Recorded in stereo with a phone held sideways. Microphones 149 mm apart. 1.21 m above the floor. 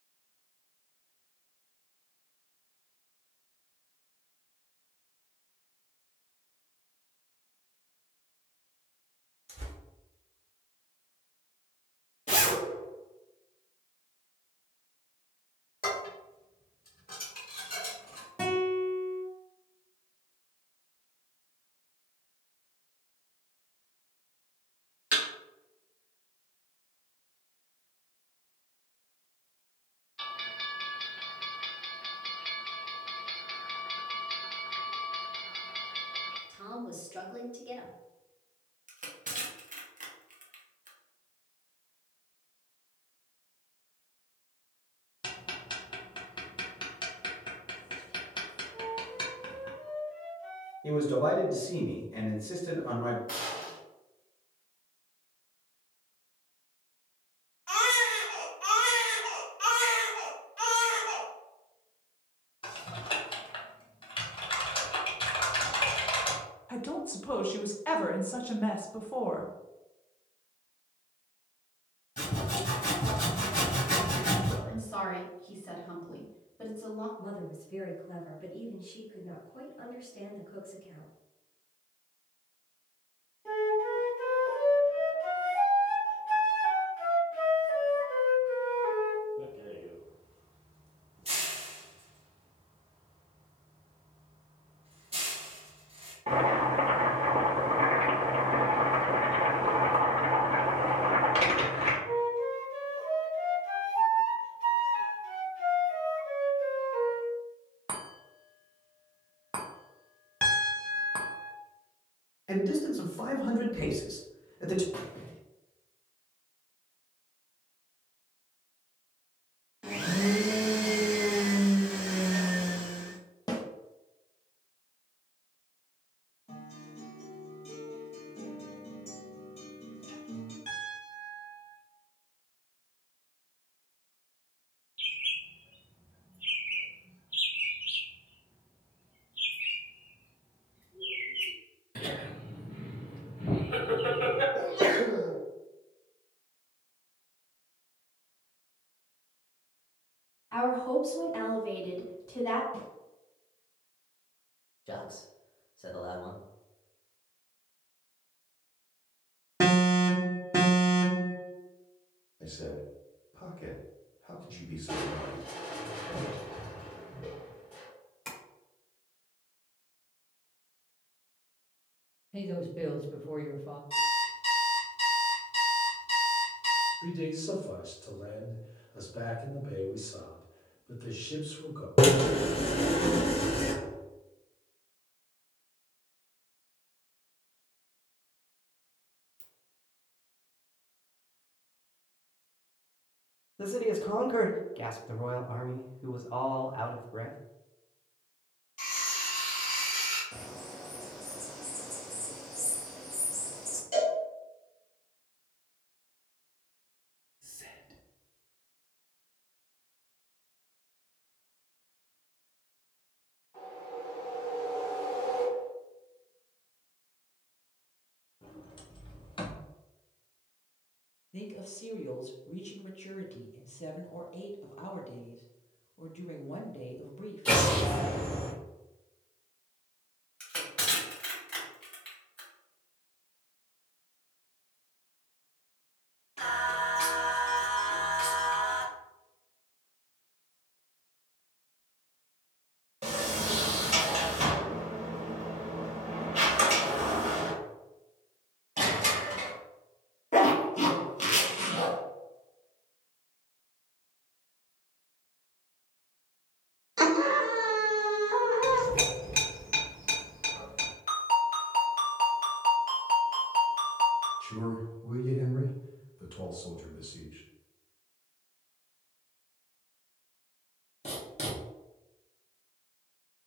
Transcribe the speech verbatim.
Tom was struggling to get up. He was delighted to see me and insisted on riding. I don't suppose she was ever in such a mess before. I'm sorry, he said humbly, but it's a lot. Mother was very clever, but even she could not quite understand the cook's account. Look at you. At a distance of five hundred paces, at the t- Our hopes when elevated to that. Jocks, said the loud one. I said, Pocket, how could you be so wrong? Pay those bills before your father. Three days sufficed to land us back in the bay we sought, but the ships were gone. The city is conquered, gasped the royal army, who was all out of breath. Think of cereals reaching maturity in seven or eight of our days, or during one day of brief. Sure, will you, Henry? The tall soldier beseeched.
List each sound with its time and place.
9.5 s tearing paper: 45° right (ahead or behind), 1.2 m
12.3 s a zipper: 55° left (ahead or behind), 1.4 m
15.8 s dishes clattering: 80° left, 1.5 m
18.4 s a guitar: 5° left (ahead or behind), 0.8 m
25.1 s a thud: 10° right (ahead or behind), 1.3 m
30.2 s a bell: centre (ahead or behind), 0.6 m
36.5 s a woman speaking: 10° right (ahead or behind), 1.2 m
38.9 s crushing: 60° right (ahead or behind), 0.7 m
45.2 s ticking: 35° left (ahead or behind), 0.6 m
48.7 s a flute: centre (ahead or behind), 0.8 m
50.8 s a man speaking: 25° left (ahead or behind), 1.1 m
53.3 s a gunshot: 75° left (ahead or behind), 1.0 m
57.7 s a baby crying: 10° left (ahead or behind), 1.4 m
62.6 s typing on a keyboard: 35° left (ahead or behind), 0.6 m
66.7 s a woman speaking: 10° left (ahead or behind), 0.6 m
72.2 s sawing: 60° left (ahead or behind), 1.9 m
74.7 s a woman speaking: 15° left (ahead or behind), 1.5 m
77.2 s a woman speaking: 85° left, 1.6 m
83.5 s a flute: 10° left (ahead or behind), 1.5 m
89.4 s a rattle: 40° right (ahead or behind), 0.8 m
96.3 s boiling: 45° right (ahead or behind), 1.1 m
102.0 s a flute: 65° left (ahead or behind), 1.5 m
107.9 s a chime: 30° right (ahead or behind), 0.6 m
110.4 s a piano: 5° left (ahead or behind), 0.8 m
112.5 s a man speaking: 25° left (ahead or behind), 1.1 m
114.9 s a squeak: 15° left (ahead or behind), 0.7 m
119.8 s a blender: 5° right (ahead or behind), 0.7 m
123.5 s a snare drum: 25° left (ahead or behind), 0.6 m
126.5 s a guitar: 45° left (ahead or behind), 1.2 m
130.7 s a piano: 55° right (ahead or behind), 0.9 m
135.0 s a bird: 10° right (ahead or behind), 0.6 m
141.9 s laughter: 75° left (ahead or behind), 1.7 m
144.6 s a sneeze: 25° right (ahead or behind), 0.6 m
150.5 s a woman speaking: 25° left (ahead or behind), 1.8 m
152.7 s a snare drum: 40° left (ahead or behind), 1.7 m
154.9 s a man speaking: 35° left (ahead or behind), 0.9 m
159.6 s an alarm: 20° right (ahead or behind), 1.1 m
162.4 s a man speaking: 35° left (ahead or behind), 1.2 m
164.9 s crushing: 10° left (ahead or behind), 1.3 m
168.2 s tapping: 5° left (ahead or behind), 0.9 m
172.3 s a man speaking: 5° left (ahead or behind), 0.8 m
173.9 s an alarm clock: 40° left (ahead or behind), 1.2 m
177.0 s a man speaking: 20° left (ahead or behind), 1.4 m
182.0 s a drill: 40° left (ahead or behind), 0.6 m
189.4 s a ringtone: 60° right (ahead or behind), 1.6 m
193.6 s a man speaking: 35° left (ahead or behind), 0.6 m
198.8 s cutlery clinking: 60° left (ahead or behind), 1.6 m
200.3 s a bird: 5° left (ahead or behind), 0.9 m
203.9 s a cowbell: 70° left (ahead or behind), 1.8 m
207.4 s whispering: 70° right (ahead or behind), 0.8 m
213.5 s a whoosh: 25° left (ahead or behind), 1.8 m
218.4 s a sliding door: 35° left (ahead or behind), 0.6 m
221.3 s a woman speaking: 50° left (ahead or behind), 0.7 m
227.4 s an explosion: 5° left (ahead or behind), 1.0 m
230.4 s crushing: 10° left (ahead or behind), 1.5 m
236.4 s singing: 45° left (ahead or behind), 1.2 m
243.0 s a sliding door: 50° right (ahead or behind), 1.0 m
248.8 s crushing: 55° right (ahead or behind), 1.0 m
250.3 s a zipper: 55° left (ahead or behind), 0.8 m
257.0 s a scream: 25° right (ahead or behind), 0.7 m
258.6 s a clink: 80° right, 0.9 m
261.1 s a ringtone: 65° left (ahead or behind), 1.1 m
264.4 s a man speaking: 30° left (ahead or behind), 1.6 m
271.0 s writing: 45° left (ahead or behind), 1.2 m